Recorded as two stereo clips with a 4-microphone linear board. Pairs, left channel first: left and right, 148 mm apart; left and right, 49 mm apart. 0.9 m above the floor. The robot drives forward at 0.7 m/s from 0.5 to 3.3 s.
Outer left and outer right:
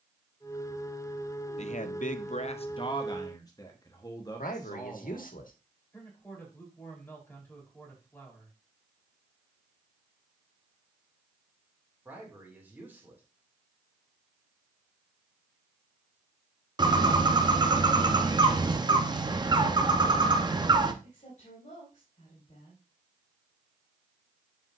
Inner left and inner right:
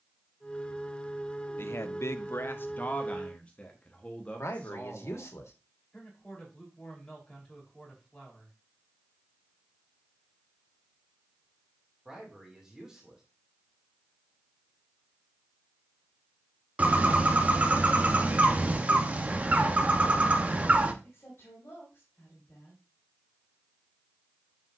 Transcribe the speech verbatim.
They had big brass dog irons that could hold up Bribery is sawlogs. useless. Turn a quart of lukewarm milk onto a quart of flour. Bribery is useless. Except turn looks, added Beth.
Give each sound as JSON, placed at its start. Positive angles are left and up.
{"t": 1.6, "sound": "a man speaking", "side_deg": 50, "distance_m": 0.6}
{"t": 4.4, "sound": "a man speaking", "side_deg": 70, "distance_m": 1.5}
{"t": 5.9, "sound": "a man speaking", "side_deg": 15, "distance_m": 3.5}
{"t": 12.1, "sound": "a man speaking", "side_deg": -10, "distance_m": 2.5}
{"t": 16.8, "sound": "a bird", "side_deg": -30, "distance_m": 0.8}
{"t": 21.0, "sound": "a woman speaking", "side_deg": 50, "distance_m": 4.0}